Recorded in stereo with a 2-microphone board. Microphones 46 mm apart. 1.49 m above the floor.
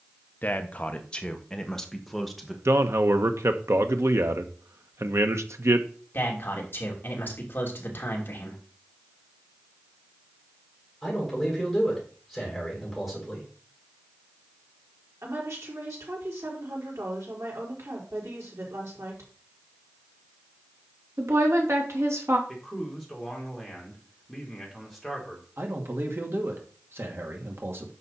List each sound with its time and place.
0.4 s a man speaking: 40° left (ahead or behind), 1.2 m; by 2.5 s 5° right (ahead or behind), 1.8 m
2.6 s a man speaking: 75° right (ahead or behind), 1.1 m
6.1 s a man speaking: 45° left (ahead or behind), 3 m
11.0 s a man speaking: 5° left (ahead or behind), 6.5 m
15.2 s a woman speaking: 80° right, 5 m
21.2 s a woman speaking: 85° right, 2.5 m
22.5 s a man speaking: centre (ahead or behind), 4 m
25.6 s a man speaking: 55° right (ahead or behind), 2.5 m